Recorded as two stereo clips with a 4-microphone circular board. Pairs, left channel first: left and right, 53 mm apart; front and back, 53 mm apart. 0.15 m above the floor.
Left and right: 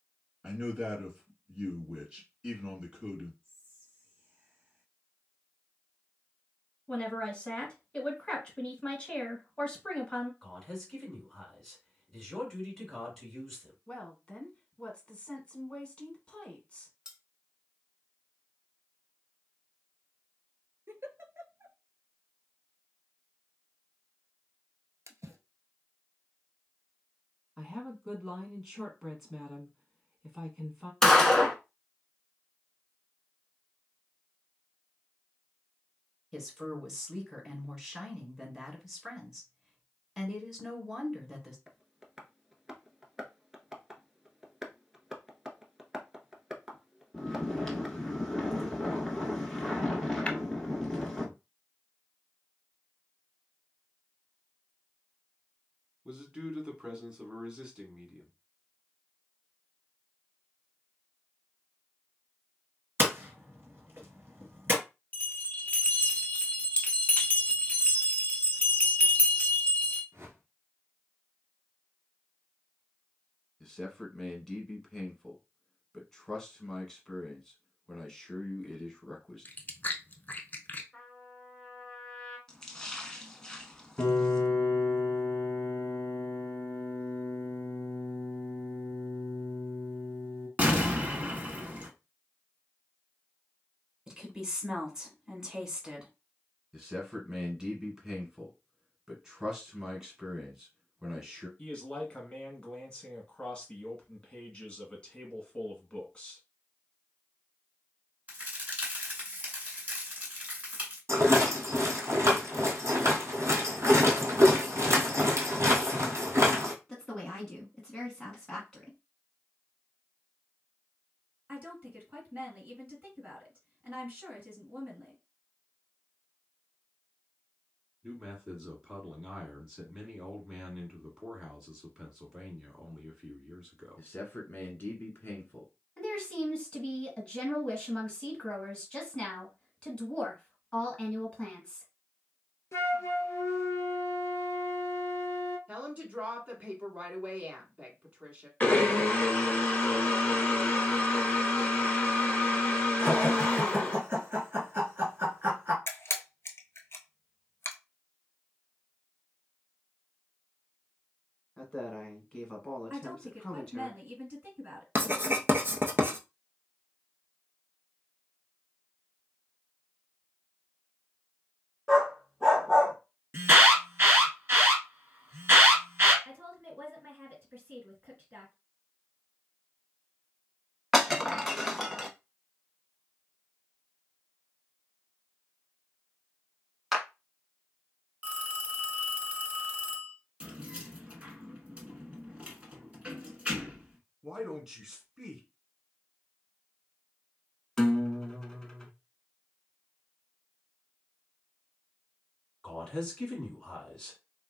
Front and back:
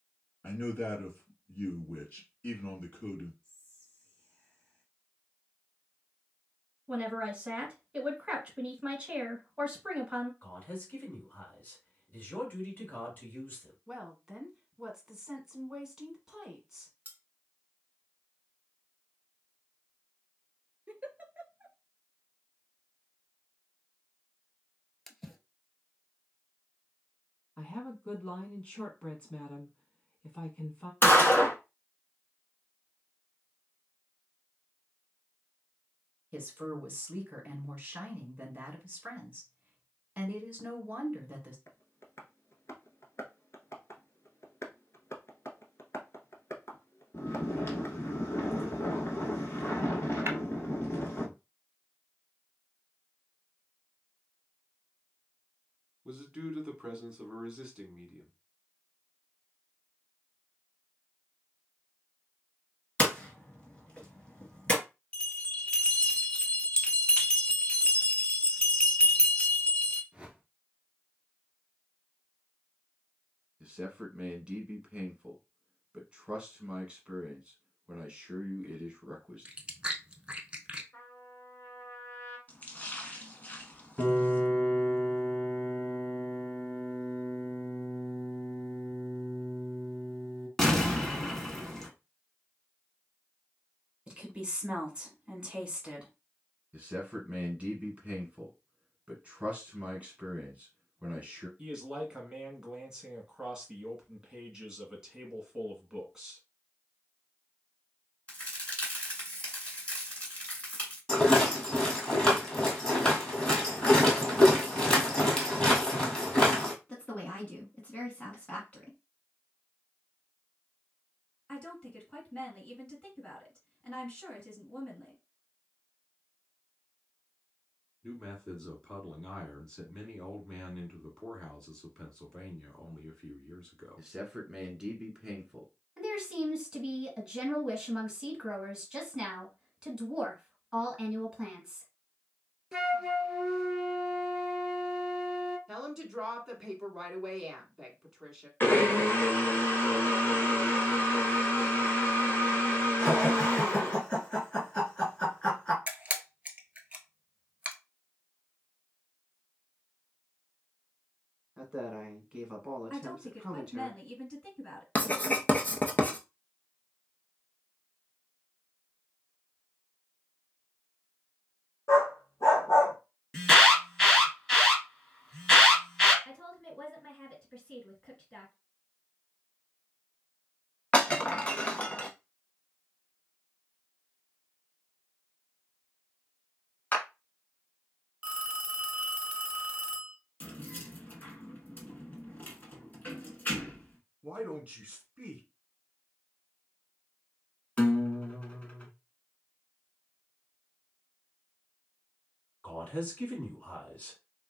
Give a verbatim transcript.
I know that of you, which, even on the code... Whenever I sat, it would crouch beneath my chair, or spring upon... God has given you eyes. It is your duty to God to use them. Well, then, what's the sense in wasting the plates? I have a good line in shortbreads, madam. If I can find... His fur was sleeker and more shining than that of his friends, and it is no wonder that the... Was it due to the presence of a resisting medium? This effort may indeed be painful, but trust to my experience when I assure you it is requisite. It could be smelt and tasted. This effort may indeed be painful, but trust to my experience when I sure... He is like a man glancing across the open pages of a table full of books. That's the way I do. It's very satisfactory. I don't think it quite manly even to think about it, and I'm sure it isn't womanly. New methods of puddling iron sent many old men into the poorhouses of Pennsylvania only a few years ago. This effort may indeed be painful. There seems to be a general wish among seed growers just now to dwarf all annual plants. Tell him to draw up the paper right away, Anne, begged Patricia. At that, I gave up all attempts I don't think it quite manly even to think about it. I told him it wasn't my habit to proceed with cooked duck. Why don't you speak? God has given you eyes.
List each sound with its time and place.
0.4 s a man speaking: 25° right, 1.6 m
3.4 s whispering: 50° right, 2.0 m
6.9 s a woman speaking: 140° left, 1.1 m
10.4 s a man speaking: 10° left, 2.0 m
13.9 s a woman speaking: 115° left, 1.0 m
17.1 s cutlery clinking: 155° right, 0.8 m
20.9 s a giggle: 120° right, 0.5 m
25.1 s a splash: 85° right, 0.5 m
27.6 s a woman speaking: 5° right, 1.0 m
31.0 s a gunshot: 15° left, 1.0 m
36.3 s a woman speaking: 160° right, 1.1 m
41.7 s tapping: 10° right, 0.7 m
47.1 s snoring: 5° left, 1.2 m
50.3 s tapping: 155° left, 0.7 m
56.0 s a man speaking: 130° right, 1.2 m
63.0 s hammering: 60° right, 1.8 m
65.1 s a bell: 55° left, 0.6 m
70.1 s a whoosh: 115° right, 0.7 m
73.6 s a man speaking: 155° left, 1.0 m
79.5 s chewing: 120° left, 0.6 m
80.9 s a trumpet: 20° left, 1.6 m
82.5 s a splash: 20° left, 0.7 m
84.0 s a piano: 85° left, 1.8 m
90.6 s an explosion: 75° right, 1.0 m
94.1 s a woman speaking: 140° right, 1.3 m
96.7 s a man speaking: 155° right, 1.7 m
101.6 s a man speaking: 125° left, 1.2 m
108.3 s a crack: 50° right, 2 m
111.1 s a rattle: 70° right, 1.3 m
116.9 s a woman speaking: 25° left, 1.1 m
121.5 s a woman speaking: 60° right, 2 m
128.0 s a man speaking: 45° right, 1.6 m
134.0 s a man speaking: 110° left, 1.5 m
136.0 s a woman speaking: 120° left, 1.5 m
142.7 s a flute: 100° left, 0.7 m
145.7 s a woman speaking: 105° right, 1.1 m
148.6 s a blender: 35° left, 1.2 m
153.0 s laughter: 65° right, 2.0 m
155.9 s a camera shutter: 120° left, 0.7 m
161.6 s a man speaking: 130° left, 1.0 m
162.9 s a woman speaking: 60° right, 2 m
164.9 s writing: 55° right, 0.7 m
171.9 s a dog barking: straight ahead, 1.0 m
173.3 s an alarm: 80° right, 1.5 m
176.2 s a woman speaking: 65° right, 1.9 m
180.9 s breaking glass: 5° right, 0.7 m
186.9 s a clap: 10° right, 1.1 m
188.2 s a phone ringing: 130° right, 0.7 m
190.4 s keys jangling: 35° right, 1.0 m
194.2 s a man speaking: 160° right, 1.1 m
197.8 s a guitar: 20° left, 0.7 m
202.6 s a man speaking: 30° left, 1.8 m